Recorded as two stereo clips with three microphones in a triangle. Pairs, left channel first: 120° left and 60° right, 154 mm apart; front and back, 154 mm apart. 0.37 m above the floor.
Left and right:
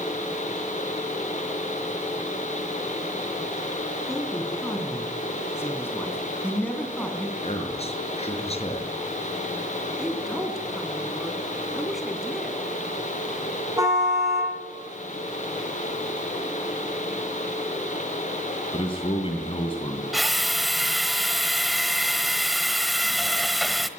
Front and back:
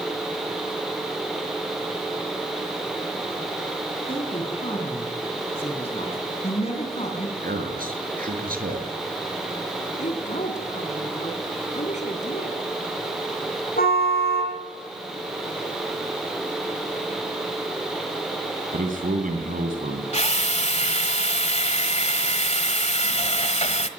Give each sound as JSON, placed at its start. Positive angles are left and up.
{"t": 4.1, "sound": "a man speaking", "azimuth_deg": 55, "distance_m": 5.0}
{"t": 7.4, "sound": "a man speaking", "azimuth_deg": 165, "distance_m": 5.5}
{"t": 10.0, "sound": "a woman speaking", "azimuth_deg": 30, "distance_m": 3.0}
{"t": 13.8, "sound": "a car horn", "azimuth_deg": 5, "distance_m": 8.5}
{"t": 18.7, "sound": "a man speaking", "azimuth_deg": 170, "distance_m": 3.0}
{"t": 20.1, "sound": "a drill", "azimuth_deg": 30, "distance_m": 1.3}